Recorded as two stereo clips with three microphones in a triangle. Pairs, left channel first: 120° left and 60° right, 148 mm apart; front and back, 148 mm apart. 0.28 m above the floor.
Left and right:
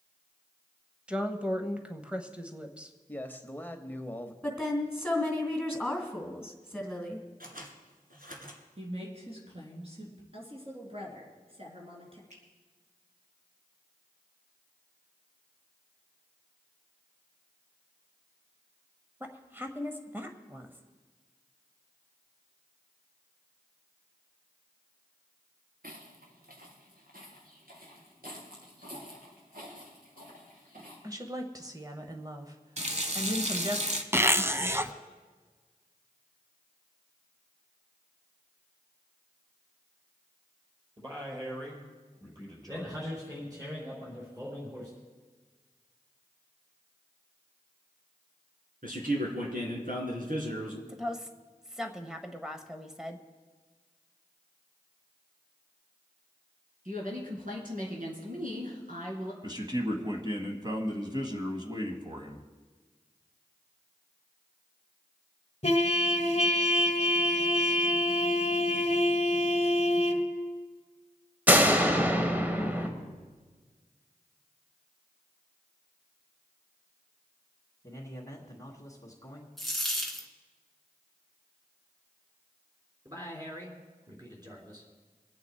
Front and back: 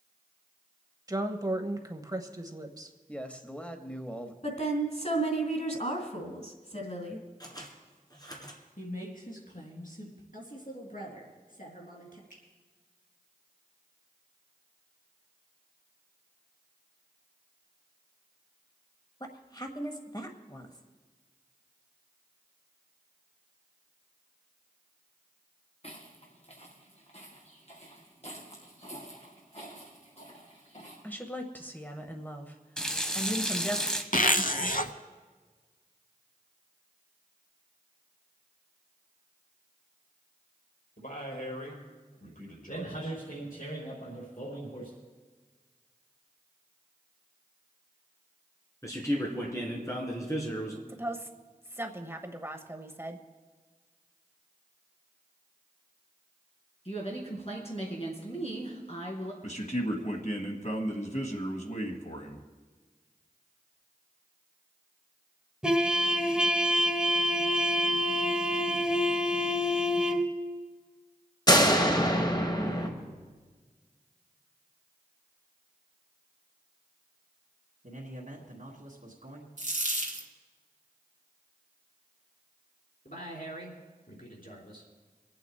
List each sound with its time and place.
1.1 s a woman speaking: 135° right, 1.1 m
3.1 s a man speaking: 65° left, 0.9 m
4.4 s a woman speaking: 25° left, 2.5 m
7.4 s scissors: 65° right, 2 m
8.8 s a woman speaking: 20° right, 4 m
10.3 s a woman speaking: 15° right, 3 m
12.3 s a finger snap: 25° right, 3.5 m
19.2 s a woman speaking: straight ahead, 1.3 m
25.8 s footsteps: 45° right, 2 m
31.0 s a woman speaking: 60° right, 1.0 m
32.8 s a running tap: 85° right, 1.0 m
34.1 s a zipper: 15° left, 0.6 m
41.0 s a man speaking: straight ahead, 5.5 m
42.7 s a man speaking: 5° left, 4 m
48.8 s a man speaking: 70° right, 3.5 m
50.9 s a woman speaking: 140° right, 1.0 m
56.9 s a woman speaking: 45° right, 3.5 m
59.4 s a man speaking: 5° right, 1.6 m
65.6 s a trumpet: 95° left, 1.1 m
71.5 s a door slam: 5° left, 1.0 m
77.8 s a man speaking: 175° right, 2 m
79.6 s a dropped coin: 150° right, 1.6 m
83.0 s a man speaking: straight ahead, 3.5 m